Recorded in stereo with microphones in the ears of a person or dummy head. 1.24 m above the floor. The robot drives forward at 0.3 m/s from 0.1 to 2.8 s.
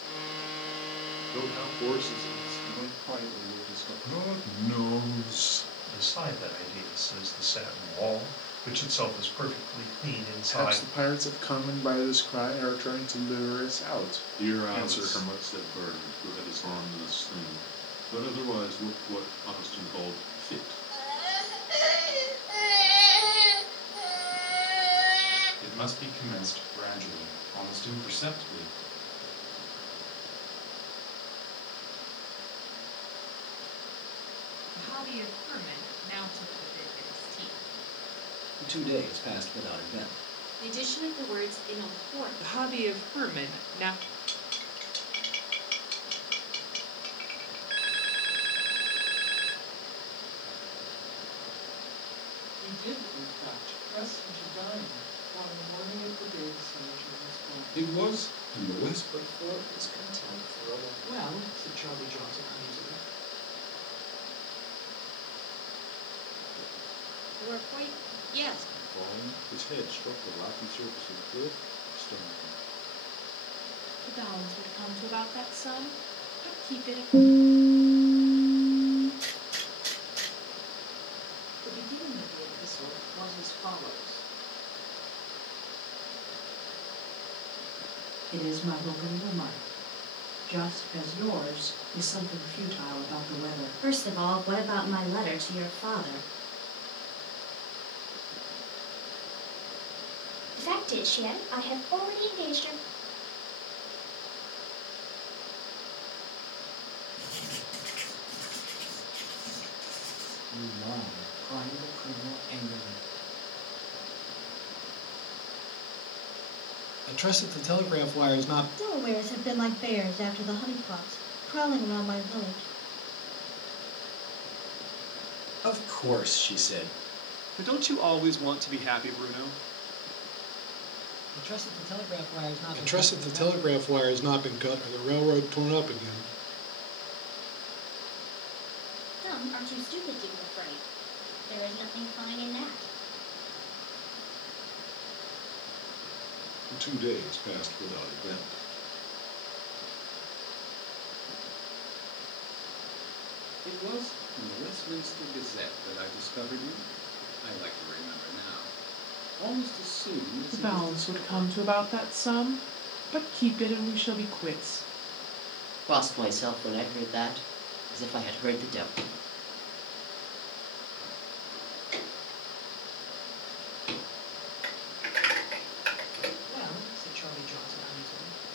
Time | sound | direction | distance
1.3 | a man speaking | 5° right (ahead or behind) | 0.7 m
2.7 | a man speaking | 40° right (ahead or behind) | 1.0 m
4.0 | a man speaking | 75° left (ahead or behind) | 0.8 m
5.9 | a man speaking | centre (ahead or behind) | 2.5 m
10.5 | a man speaking | 10° left (ahead or behind) | 0.7 m
14.4 | a man speaking | 10° left (ahead or behind) | 2 m
20.9 | a baby crying | 10° right (ahead or behind) | 1.0 m
25.6 | a man speaking | 40° left (ahead or behind) | 1.3 m
34.8 | a woman speaking | 65° right (ahead or behind) | 2 m
38.6 | a man speaking | 40° right (ahead or behind) | 1.1 m
40.6 | a woman speaking | 70° right (ahead or behind) | 2 m
42.4 | a woman speaking | 45° right (ahead or behind) | 0.6 m
44.0 | cutlery clinking | 10° left (ahead or behind) | 0.7 m
47.7 | a phone ringing | 60° right (ahead or behind) | 0.6 m
52.6 | a woman speaking | 65° right (ahead or behind) | 2 m
57.8 | a man speaking | 60° left (ahead or behind) | 1.0 m
59.1 | a man speaking | 80° right | 2.0 m
61.0 | a woman speaking | 50° right (ahead or behind) | 3 m
67.4 | a woman speaking | 45° right (ahead or behind) | 0.7 m
68.8 | a man speaking | 80° left | 0.5 m
74.1 | a woman speaking | 45° right (ahead or behind) | 0.9 m
77.1 | a guitar | 25° right (ahead or behind) | 2.5 m
79.2 | a gunshot | 60° right (ahead or behind) | 3 m
81.6 | a woman speaking | 70° right (ahead or behind) | 1.2 m
88.3 | a woman speaking | 65° right (ahead or behind) | 3 m
93.8 | a woman speaking | 60° right (ahead or behind) | 1.2 m
100.6 | a woman speaking | 90° right | 1.6 m
107.2 | writing | 20° left (ahead or behind) | 1.5 m
110.5 | a man speaking | 35° right (ahead or behind) | 2.5 m
117.1 | a man speaking | 85° left | 0.8 m
118.8 | a woman speaking | centre (ahead or behind) | 0.6 m
125.6 | a man speaking | 70° left (ahead or behind) | 1.0 m
127.6 | a man speaking | 80° right | 0.7 m
131.3 | a man speaking | 10° right (ahead or behind) | 0.6 m
132.8 | a man speaking | 50° right (ahead or behind) | 0.6 m
139.2 | a woman speaking | 20° left (ahead or behind) | 1.1 m
146.7 | a man speaking | 40° left (ahead or behind) | 0.8 m
153.7 | a man speaking | 45° right (ahead or behind) | 0.8 m
160.5 | a woman speaking | 10° right (ahead or behind) | 0.5 m
165.9 | a woman speaking | 55° right (ahead or behind) | 1.2 m
169.0 | a rattle | 65° right (ahead or behind) | 3 m
174.6 | typing on a keyboard | 40° right (ahead or behind) | 1.7 m
176.5 | a woman speaking | 45° left (ahead or behind) | 1.2 m